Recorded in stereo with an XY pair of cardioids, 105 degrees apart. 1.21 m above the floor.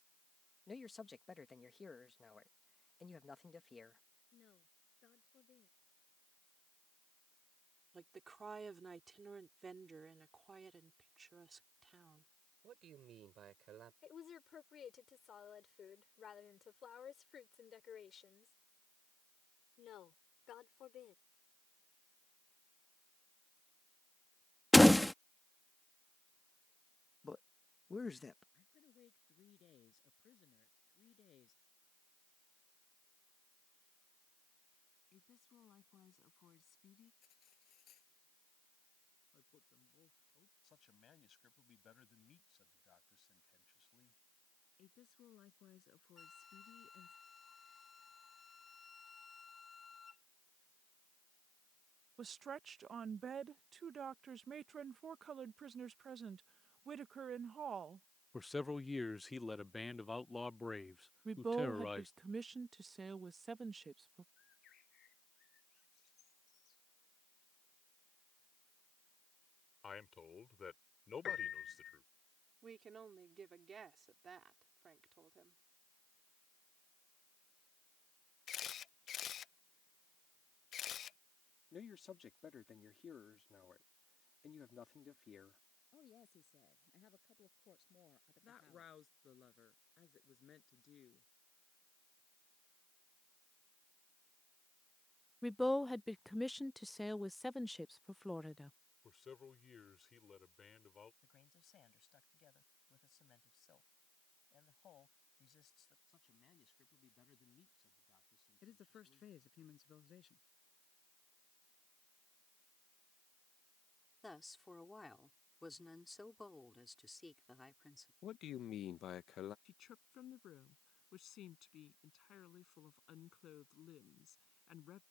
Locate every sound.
0.7 s a man speaking: 25° left
4.3 s a woman speaking: 60° left
7.9 s a woman speaking: 35° right
12.6 s a man speaking: 65° right
14.0 s a woman speaking: 50° left
19.8 s a woman speaking: 70° left
24.7 s a door slam: 5° left
27.2 s a man speaking: 25° left
28.5 s a man speaking: 60° left
35.1 s a woman speaking: 55° left
37.2 s cutlery clinking: 65° left
39.3 s a man speaking: 65° left
40.6 s a man speaking: 55° left
44.8 s a woman speaking: 70° left
46.2 s a flute: 30° left
52.2 s a woman speaking: 50° right
58.3 s a man speaking: 15° left
61.2 s a woman speaking: 30° right
64.4 s a bird: 60° left
69.8 s a man speaking: 40° left
71.2 s a piano: 55° left
72.6 s a woman speaking: 45° right
78.5 s a camera shutter: 60° left
81.7 s a man speaking: 45° left
85.9 s a woman speaking: 60° left
88.4 s a woman speaking: 55° left
95.4 s a woman speaking: 5° left
99.0 s a man speaking: 40° left
101.2 s a man speaking: 60° left
106.1 s a man speaking: 55° left
108.6 s a man speaking: 55° left
114.2 s a woman speaking: 10° left
118.2 s a man speaking: 65° left
119.7 s a woman speaking: 65° left